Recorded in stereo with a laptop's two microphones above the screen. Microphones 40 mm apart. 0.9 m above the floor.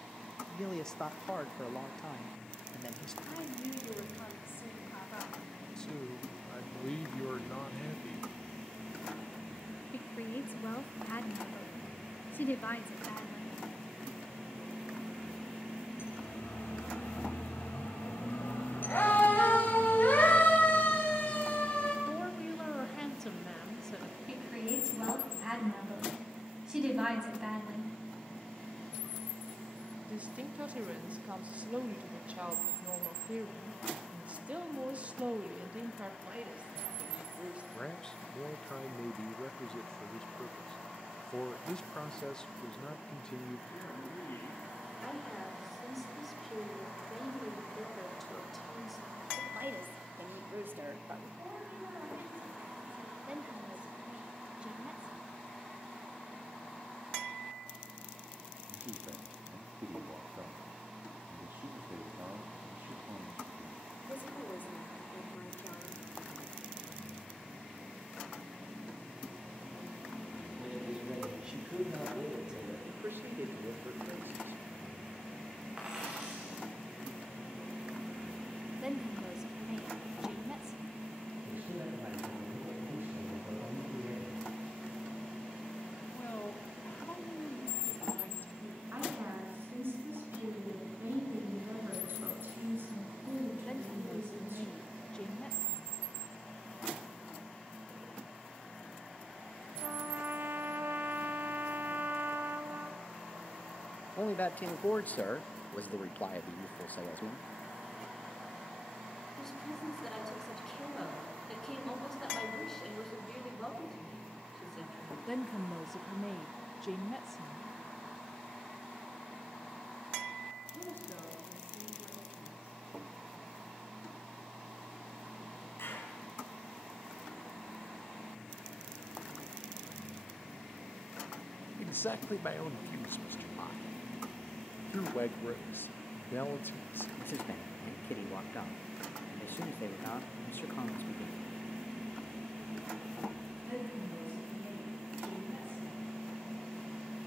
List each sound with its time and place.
0.5 s a man speaking: 15° left (ahead or behind), 0.5 m
3.2 s a woman speaking: 75° left (ahead or behind), 2 m
5.8 s a man speaking: 20° left (ahead or behind), 0.8 m
9.9 s a woman speaking: 55° left (ahead or behind), 1.1 m
16.0 s a siren: 80° left, 7.5 m; by 22.0 s 35° left (ahead or behind), 7 m
22.1 s a woman speaking: 15° left (ahead or behind), 1.2 m
24.3 s a woman speaking: 20° right (ahead or behind), 7 m
30.1 s a woman speaking: 35° right (ahead or behind), 1.4 m
36.2 s a woman speaking: 30° right (ahead or behind), 1.8 m
37.7 s a man speaking: 20° left (ahead or behind), 0.7 m
43.7 s a man speaking: 80° left, 8 m
45.0 s a woman speaking: 5° left (ahead or behind), 3.5 m
49.5 s a woman speaking: 65° right (ahead or behind), 1.7 m
51.4 s a woman speaking: 60° right (ahead or behind), 8 m
53.3 s a woman speaking: 30° right (ahead or behind), 1.7 m
58.7 s a man speaking: 65° right (ahead or behind), 1.8 m
64.0 s a woman speaking: 60° left (ahead or behind), 3.5 m
70.6 s a man speaking: 25° right (ahead or behind), 7 m
72.8 s a man speaking: 70° right (ahead or behind), 2.5 m
75.8 s a dropped coin: 20° right (ahead or behind), 7.5 m
78.8 s a woman speaking: 15° right (ahead or behind), 1.2 m
81.5 s a man speaking: 60° right (ahead or behind), 6 m
86.1 s a woman speaking: 60° left (ahead or behind), 2 m
88.9 s a woman speaking: 70° right (ahead or behind), 7.5 m
93.7 s a woman speaking: 25° left (ahead or behind), 0.8 m
99.8 s a trumpet: 70° right (ahead or behind), 1.6 m
104.2 s a man speaking: 40° left (ahead or behind), 0.6 m
109.4 s a woman speaking: 10° left (ahead or behind), 9 m
115.3 s a woman speaking: 5° left (ahead or behind), 0.6 m
120.7 s a woman speaking: 80° left, 8.5 m
125.8 s a clap: 85° left, 9 m
131.8 s a man speaking: 60° left (ahead or behind), 0.7 m
137.2 s a man speaking: 65° left (ahead or behind), 1.1 m
143.7 s a woman speaking: 60° right (ahead or behind), 9 m